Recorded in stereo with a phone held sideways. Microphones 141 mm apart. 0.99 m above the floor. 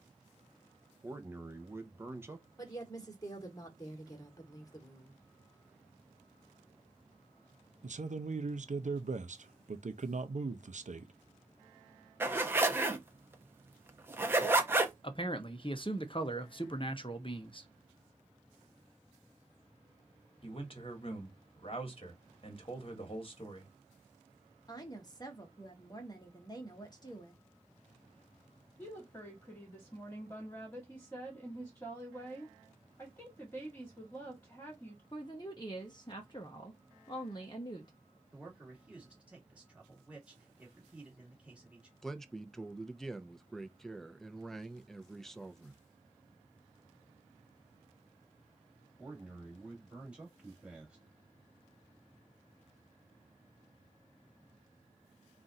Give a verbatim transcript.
Ordinary wood burns up. But yet Missus Dale did not dare to get up and leave the room. The Southern leaders did their best, but they could not move the state. Apparently, he assumed the color of supernatural beings. He went to her room, roused her, and told her the whole story. I know several who have more money than they know what to do with. You look very pretty this morning, Bun Rabbit, he said in his jolly way. I think the babies would love to have you. For the newt is, after all, only a newt. The worker refuses to take this trouble, which, if repeated in the case of each... Bletchby told it again with great care, and rang every sovereign. Ordinary wood burns up too fast.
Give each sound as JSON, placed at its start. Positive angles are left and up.
{"t": 1.0, "sound": "a man speaking", "side_deg": -15, "distance_m": 0.7}
{"t": 2.6, "sound": "a woman speaking", "side_deg": 25, "distance_m": 1.4}
{"t": 7.8, "sound": "a man speaking", "side_deg": -65, "distance_m": 0.5}
{"t": 12.2, "sound": "a zipper", "side_deg": -15, "distance_m": 0.6}
{"t": 15.0, "sound": "a man speaking", "side_deg": 40, "distance_m": 0.7}
{"t": 20.4, "sound": "a man speaking", "side_deg": 40, "distance_m": 1.4}
{"t": 24.7, "sound": "a woman speaking", "side_deg": 30, "distance_m": 1.1}
{"t": 28.8, "sound": "a woman speaking", "side_deg": 20, "distance_m": 1.9}
{"t": 35.1, "sound": "a woman speaking", "side_deg": 35, "distance_m": 0.7}
{"t": 38.3, "sound": "a man speaking", "side_deg": -10, "distance_m": 2.0}
{"t": 42.0, "sound": "a man speaking", "side_deg": 0, "distance_m": 0.6}
{"t": 49.0, "sound": "a man speaking", "side_deg": -5, "distance_m": 2.0}